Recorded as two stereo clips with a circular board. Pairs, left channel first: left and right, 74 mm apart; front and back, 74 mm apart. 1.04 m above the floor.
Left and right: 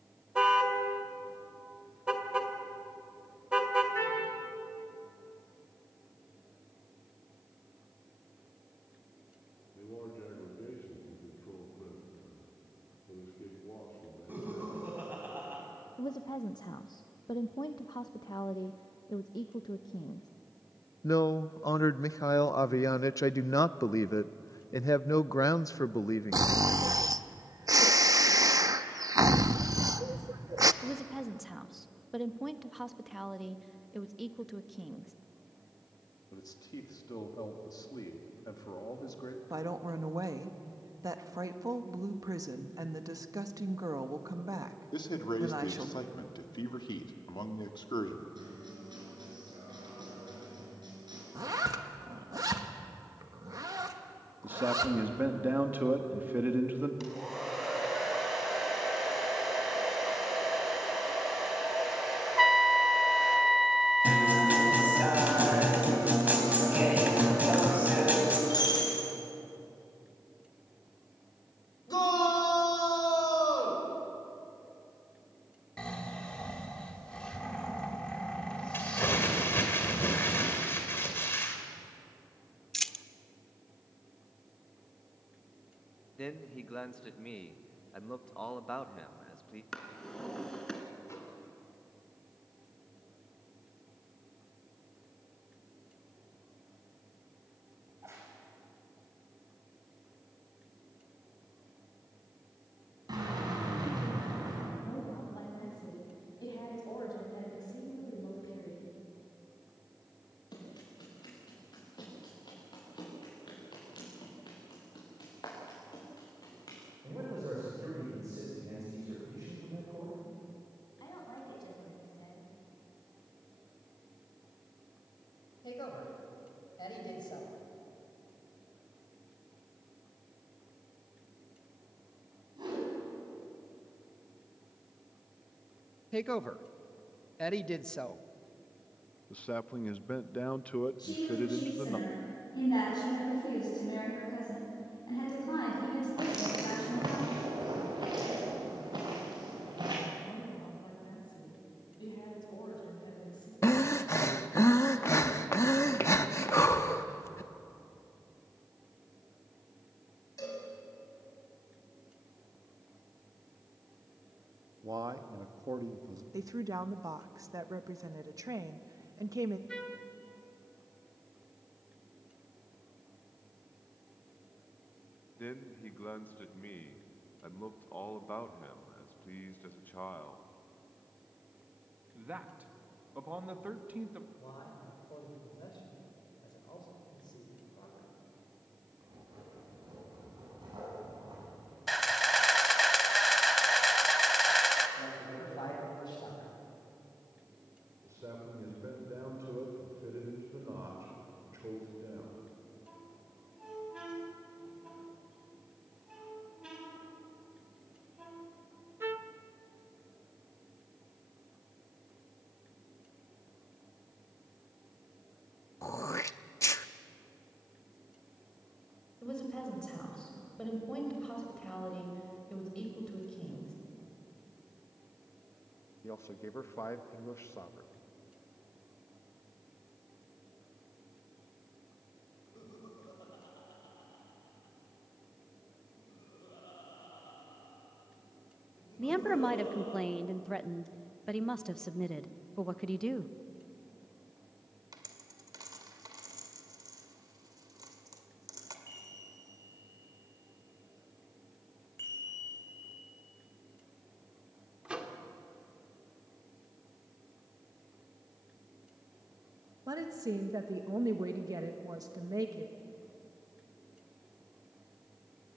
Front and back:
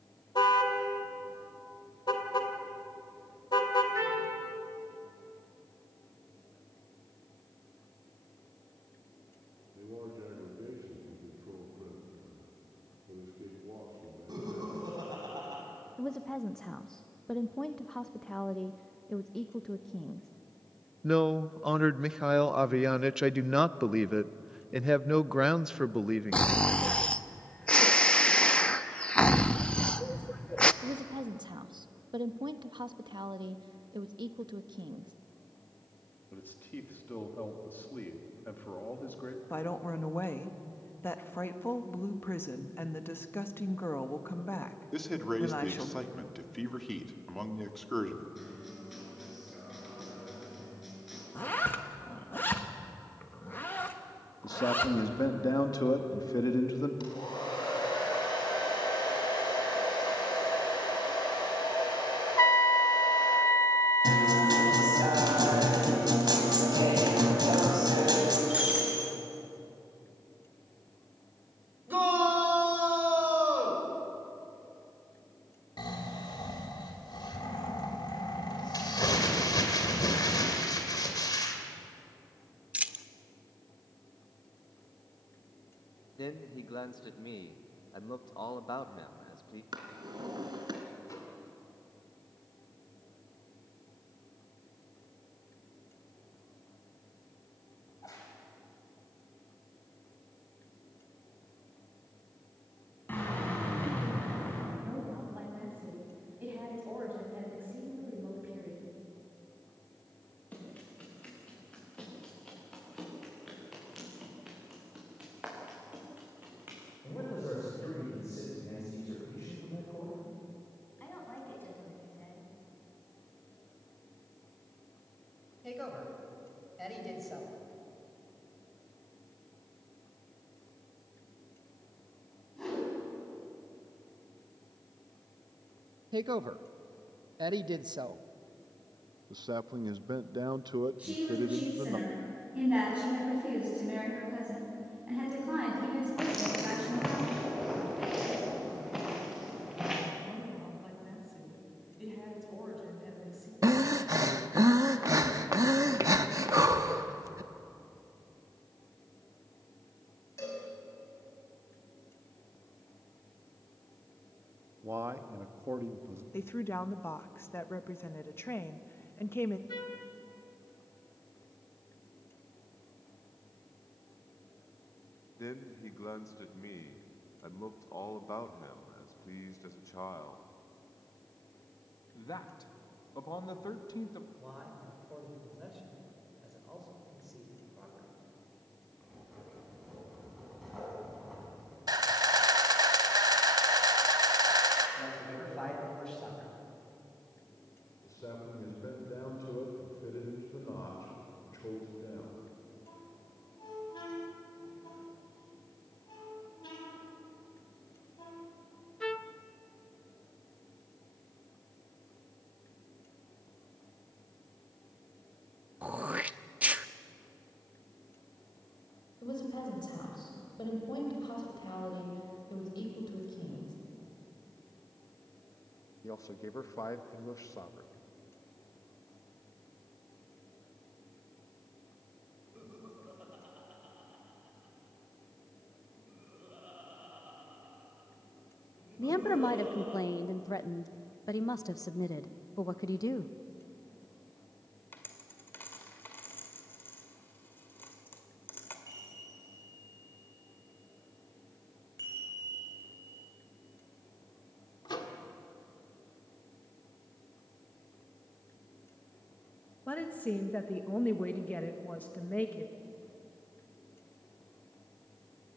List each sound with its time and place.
0.3 s a car horn: 15° right, 2.5 m
3.9 s a trumpet: 140° left, 6.5 m
9.8 s a man speaking: 145° left, 3 m
14.3 s laughter: 155° right, 8 m
16.0 s a woman speaking: 80° left, 0.7 m
21.0 s a man speaking: 100° left, 0.5 m
26.3 s snoring: 75° right, 0.5 m
30.8 s a woman speaking: straight behind, 1.0 m
36.3 s a man speaking: 65° left, 2.5 m
39.5 s a woman speaking: 60° right, 1.4 m
44.9 s a man speaking: 85° left, 1.7 m
48.4 s a guitar: 95° right, 6.5 m
51.4 s a zipper: 60° right, 1.5 m
54.4 s a man speaking: 30° right, 1.9 m
57.0 s a hair dryer: 5° right, 6 m
62.4 s a trumpet: 5° right, 0.7 m
64.0 s a guitar: 160° right, 3.5 m
68.5 s breaking glass: 105° left, 5.5 m
71.9 s a shout: 115° left, 5.5 m
75.8 s snoring: 10° left, 3 m
78.7 s crumpling: 30° left, 3 m
82.7 s a dropped coin: 160° left, 0.7 m
86.2 s a man speaking: 10° left, 1.1 m
89.7 s a drawer: 170° left, 2.5 m
91.0 s a microwave: 40° left, 3 m
97.9 s a crack: 40° right, 6.5 m
103.1 s a drill: 65° right, 6 m
104.8 s a woman speaking: 115° left, 7 m
110.5 s running footsteps: 70° left, 9.5 m; by 116.9 s 120° left, 6 m
117.0 s a man speaking: 50° right, 5.5 m
121.0 s a woman speaking: 65° left, 7.5 m
125.6 s a woman speaking: 90° left, 6 m
132.6 s a whoosh: 85° right, 8.5 m
136.1 s a woman speaking: 170° left, 0.6 m
139.3 s a man speaking: 160° left, 0.5 m
141.0 s a woman speaking: 105° left, 7 m
146.2 s footsteps: 85° right, 5 m; by 150.0 s 95° right, 7 m
150.2 s a woman speaking: 90° left, 7.5 m
153.6 s breathing: 140° left, 1.0 m
160.4 s a cowbell: 50° left, 7 m
164.8 s a man speaking: 125° right, 1.2 m
166.3 s a woman speaking: 55° right, 1.0 m
169.7 s a trumpet: 10° left, 3 m
175.4 s a man speaking: 30° left, 1.2 m
182.2 s a man speaking: 25° right, 1.5 m
184.4 s a man speaking: 95° left, 5.5 m
189.0 s writing: 90° right, 9.5 m
191.9 s a camera shutter: straight behind, 1.6 m
195.0 s a man speaking: 80° left, 8.5 m
198.0 s a man speaking: 45° right, 3.5 m
202.9 s a squeak: 10° right, 5 m
209.0 s a trumpet: 70° right, 0.8 m
215.8 s throat clearing: 115° left, 0.6 m
219.2 s a woman speaking: 10° left, 4.5 m
226.0 s a man speaking: 40° left, 1.2 m
232.6 s laughter: 110° left, 6 m
239.0 s a woman speaking: 10° left, 0.9 m
244.9 s a dropped coin: 60° right, 2 m
248.9 s a chime: 35° left, 5 m
254.8 s a microwave: 15° right, 2.0 m
259.9 s a woman speaking: 65° right, 1.3 m